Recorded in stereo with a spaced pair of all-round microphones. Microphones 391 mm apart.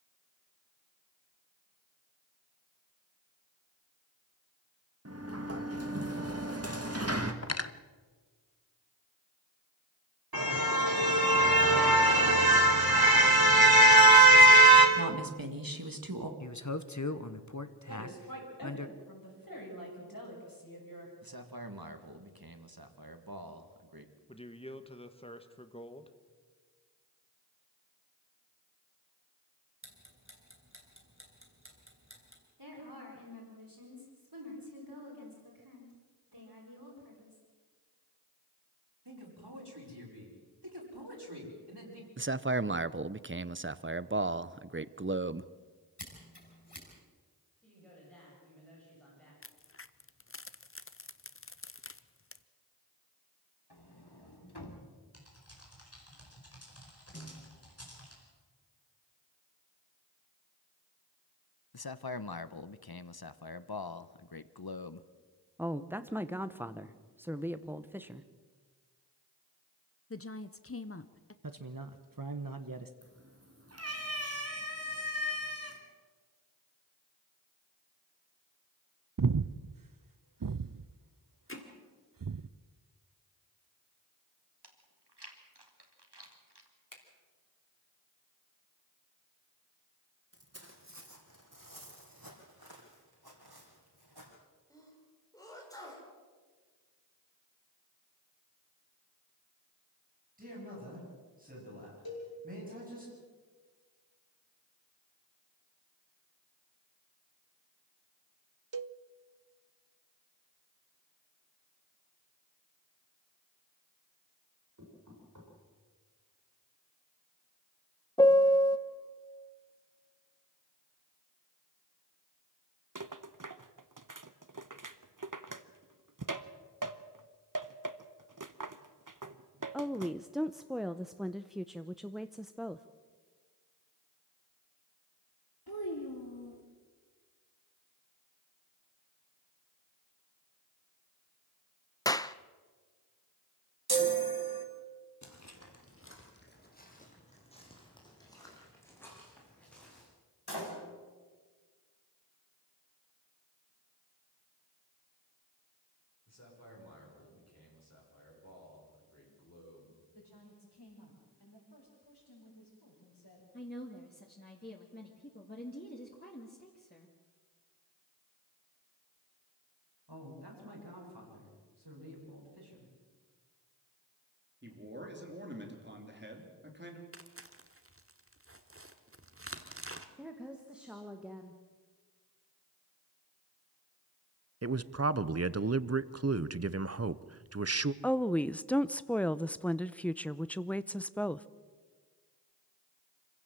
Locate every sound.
5.0 s a sliding door: 35° right (ahead or behind), 1.6 m
7.4 s cutlery clinking: 40° left (ahead or behind), 0.7 m
10.3 s a car horn: 65° right (ahead or behind), 2.5 m
15.0 s a woman speaking: 60° right (ahead or behind), 2 m
16.4 s a man speaking: 45° left (ahead or behind), 1.2 m
17.9 s a woman speaking: 55° left (ahead or behind), 6 m
21.2 s a man speaking: 65° right (ahead or behind), 1.9 m
24.3 s a man speaking: 15° left (ahead or behind), 1.3 m
29.8 s ticking: 30° right (ahead or behind), 3.5 m
32.6 s a woman speaking: 80° right, 5 m
39.0 s a man speaking: 80° right, 5.5 m
42.2 s a man speaking: 30° right (ahead or behind), 0.6 m
46.0 s scissors: 80° left, 5.5 m
47.6 s a woman speaking: 5° left (ahead or behind), 9.5 m
49.4 s a crack: 35° left (ahead or behind), 0.6 m
53.7 s a sliding door: 75° left (ahead or behind), 2.5 m
55.1 s typing on a keyboard: 35° left (ahead or behind), 5 m
57.1 s a snare drum: 25° left (ahead or behind), 8.5 m
61.7 s a man speaking: 65° left (ahead or behind), 0.8 m
65.6 s a man speaking: 5° right (ahead or behind), 1.0 m
70.1 s a woman speaking: 35° left (ahead or behind), 0.7 m
71.4 s a man speaking: 55° right (ahead or behind), 1.0 m
73.0 s a cat meowing: 35° right (ahead or behind), 3 m
79.2 s breathing: 55° right (ahead or behind), 0.5 m
81.5 s hammering: 30° left (ahead or behind), 2.5 m
84.6 s chewing: 80° right, 2.5 m
86.9 s a finger snap: 55° left (ahead or behind), 3 m
90.3 s footsteps: 35° right (ahead or behind), 2.5 m; by 94.3 s 75° right (ahead or behind), 4.5 m
94.7 s a sneeze: 10° left (ahead or behind), 5.5 m
100.4 s a man speaking: 20° right (ahead or behind), 9 m
102.0 s a cowbell: 60° left (ahead or behind), 7 m
108.7 s a cowbell: 55° right (ahead or behind), 0.5 m
114.8 s knocking: 50° right (ahead or behind), 5 m
118.2 s a piano: 10° left (ahead or behind), 0.9 m
123.0 s a rattle: 50° right (ahead or behind), 0.8 m
129.7 s a woman speaking: centre (ahead or behind), 0.6 m
135.7 s a child speaking: 65° left (ahead or behind), 2.5 m
142.1 s a clap: 10° left (ahead or behind), 0.5 m
143.9 s a chime: 70° right (ahead or behind), 1.6 m
145.2 s footsteps: 45° left (ahead or behind), 2.5 m; by 150.1 s centre (ahead or behind), 6.5 m
150.5 s a door slam: 75° left (ahead or behind), 4.5 m
156.3 s a man speaking: 40° left (ahead or behind), 6.5 m
160.1 s a woman speaking: 85° left, 4.5 m
163.5 s a woman speaking: 25° left (ahead or behind), 1.9 m
170.1 s a man speaking: 80° right, 6.5 m
174.6 s a man speaking: 25° right (ahead or behind), 3.5 m
177.1 s tearing paper: 35° right (ahead or behind), 1.2 m
180.2 s a woman speaking: 5° right (ahead or behind), 1.7 m
184.6 s a man speaking: 40° right (ahead or behind), 0.6 m
188.0 s a woman speaking: 5° left (ahead or behind), 0.5 m